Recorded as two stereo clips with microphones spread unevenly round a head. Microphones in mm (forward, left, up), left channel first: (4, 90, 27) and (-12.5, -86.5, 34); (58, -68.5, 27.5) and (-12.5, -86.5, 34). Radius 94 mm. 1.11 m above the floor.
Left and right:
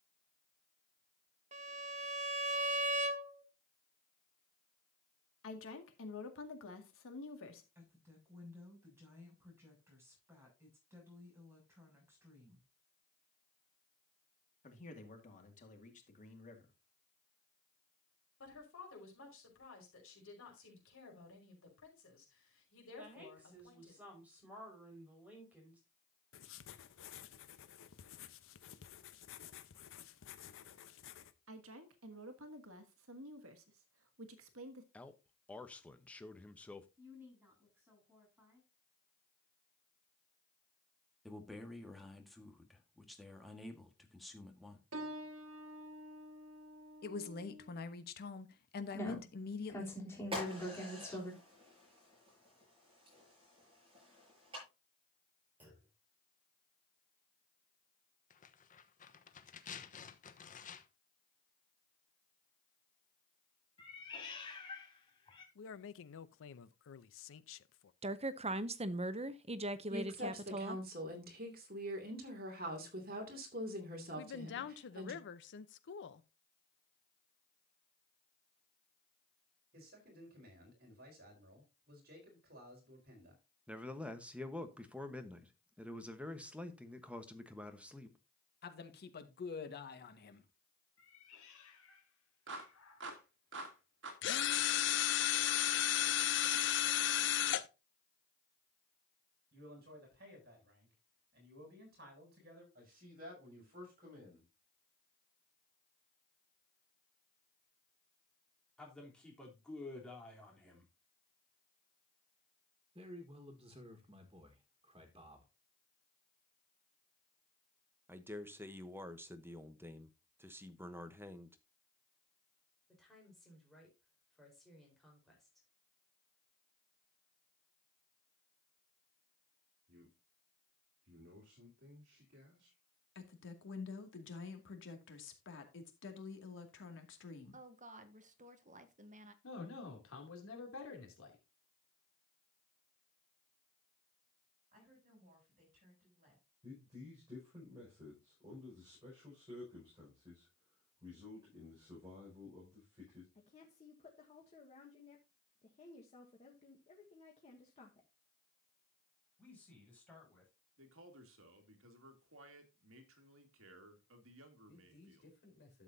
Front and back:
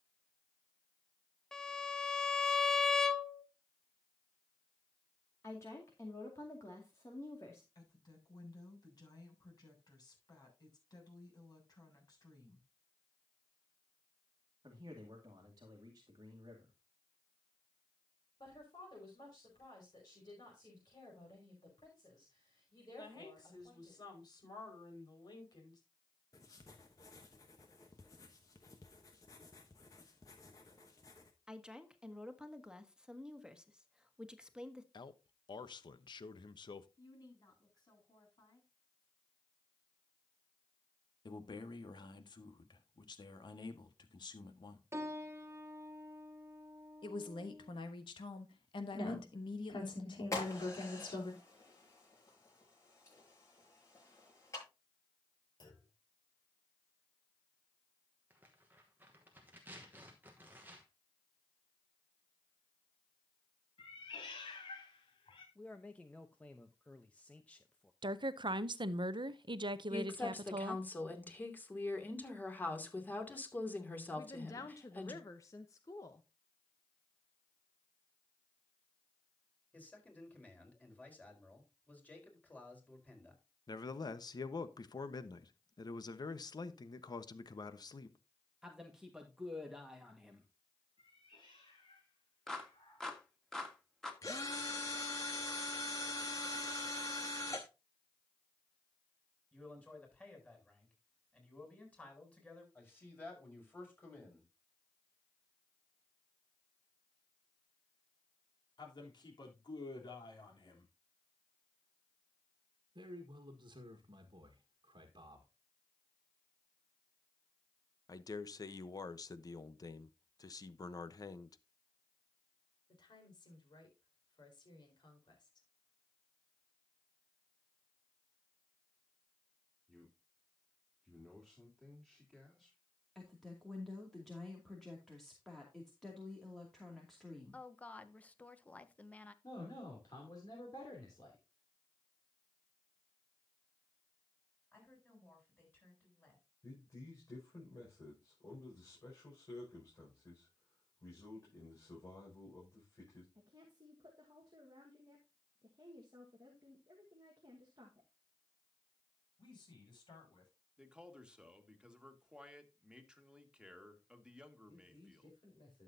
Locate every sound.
1.5 s a violin: 75° right, 0.8 m
5.4 s a woman speaking: 80° left, 2 m
7.8 s a woman speaking: 20° right, 7 m
14.6 s a man speaking: 135° left, 2 m
18.4 s a woman speaking: 70° left, 5.5 m
23.0 s a woman speaking: 15° right, 5 m
26.3 s writing: 75° left, 0.9 m
31.5 s a woman speaking: 85° right, 1.5 m
34.9 s a man speaking: straight ahead, 0.9 m
37.0 s a woman speaking: 20° right, 9 m
41.2 s a man speaking: 5° right, 1.6 m
44.9 s a piano: 110° right, 1.4 m
47.0 s a woman speaking: 45° left, 1.1 m
48.9 s a woman speaking: 5° left, 3.5 m
50.3 s a crack: 30° right, 8 m
55.6 s a clunk: 15° right, 4.5 m
58.3 s tearing paper: 120° left, 1.0 m
63.8 s a cat meowing: 20° left, 2 m
65.5 s a man speaking: 95° left, 0.7 m
68.0 s a woman speaking: 155° right, 0.6 m
69.9 s a woman speaking: 55° right, 2.5 m
74.2 s a woman speaking: 70° left, 0.9 m
79.7 s a man speaking: 55° right, 4.5 m
83.7 s a man speaking: 10° right, 1.1 m
88.6 s a man speaking: 105° left, 1.4 m
91.0 s a cat meowing: 65° left, 3.5 m
92.5 s a clap: 70° right, 2.5 m
94.2 s a drill: 85° left, 0.6 m
99.5 s a man speaking: 55° right, 7.5 m
102.8 s a man speaking: 50° right, 7 m
108.8 s a man speaking: straight ahead, 3.5 m
113.0 s a man speaking: 160° right, 1.5 m
118.1 s a man speaking: 15° right, 1.0 m
122.9 s a woman speaking: 5° right, 4.5 m
129.9 s a man speaking: 70° right, 3 m
133.2 s a woman speaking: 100° left, 2.5 m
137.5 s a woman speaking: 50° right, 1.2 m
139.4 s a man speaking: 75° left, 3 m
144.7 s a woman speaking: 45° right, 8 m
146.6 s a man speaking: 25° right, 6 m
153.3 s a woman speaking: 135° left, 1.4 m
159.4 s a man speaking: straight ahead, 6.5 m
160.8 s a man speaking: 85° right, 2 m
164.7 s a man speaking: 50° left, 4 m